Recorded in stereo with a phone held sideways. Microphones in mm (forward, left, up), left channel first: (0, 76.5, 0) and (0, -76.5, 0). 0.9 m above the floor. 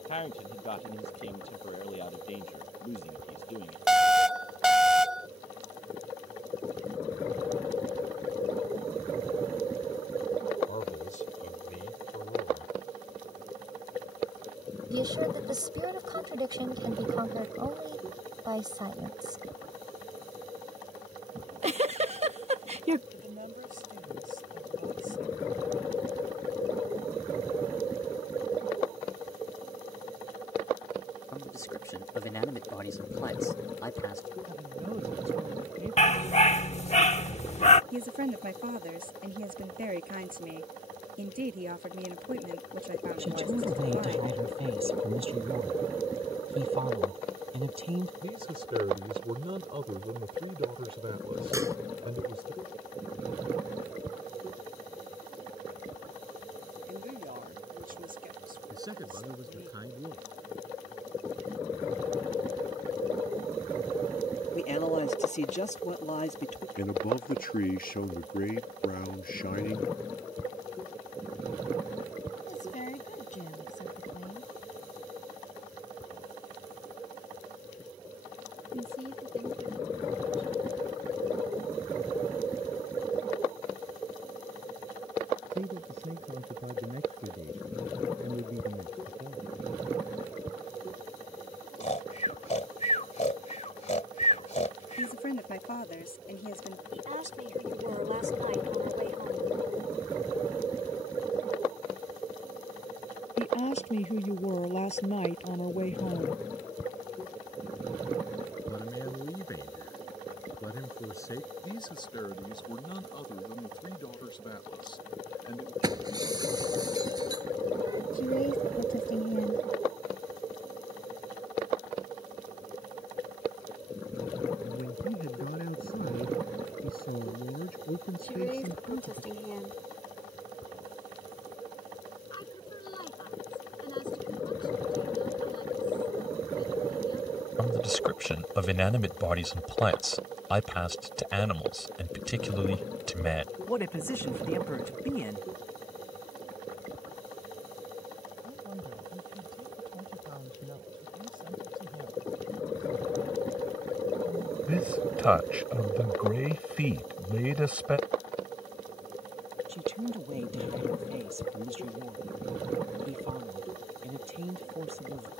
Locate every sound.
0.1 s a man speaking: 45° left (ahead or behind)
3.9 s an alarm: 5° right (ahead or behind)
10.7 s a man speaking: 55° left (ahead or behind)
14.9 s a woman speaking: 25° right (ahead or behind)
21.4 s a giggle: 45° right (ahead or behind)
23.1 s a woman speaking: 60° right (ahead or behind)
31.3 s a man speaking: 20° left (ahead or behind)
34.5 s a woman speaking: 45° right (ahead or behind)
36.0 s a dog barking: 45° left (ahead or behind)
37.9 s a woman speaking: 70° right (ahead or behind)
43.2 s a woman speaking: 40° right (ahead or behind)
48.2 s a man speaking: 40° right (ahead or behind)
51.5 s dishes clattering: 20° right (ahead or behind)
56.9 s a woman speaking: 65° right (ahead or behind)
58.7 s a man speaking: 25° right (ahead or behind)
64.5 s a man speaking: 50° left (ahead or behind)
66.8 s a man speaking: 70° left (ahead or behind)
72.5 s a woman speaking: 55° left (ahead or behind)
78.7 s a woman speaking: 40° right (ahead or behind)
85.5 s a man speaking: 50° right (ahead or behind)
91.8 s snoring: 50° left (ahead or behind)
95.0 s a woman speaking: 75° left (ahead or behind)
96.9 s a woman speaking: 55° right (ahead or behind)
103.4 s a woman speaking: 45° left (ahead or behind)
108.7 s a man speaking: 20° left (ahead or behind)
111.6 s a man speaking: 30° left (ahead or behind)
115.8 s breaking glass: 25° right (ahead or behind)
118.1 s a woman speaking: 65° left (ahead or behind)
124.6 s a man speaking: 75° left (ahead or behind)
128.2 s a woman speaking: 10° left (ahead or behind)
132.3 s a woman speaking: 30° left (ahead or behind)
137.6 s a man speaking: centre (ahead or behind)
143.7 s a man speaking: 15° left (ahead or behind)
148.4 s a woman speaking: 30° right (ahead or behind)
154.7 s a man speaking: 10° right (ahead or behind)
159.7 s a woman speaking: 45° right (ahead or behind)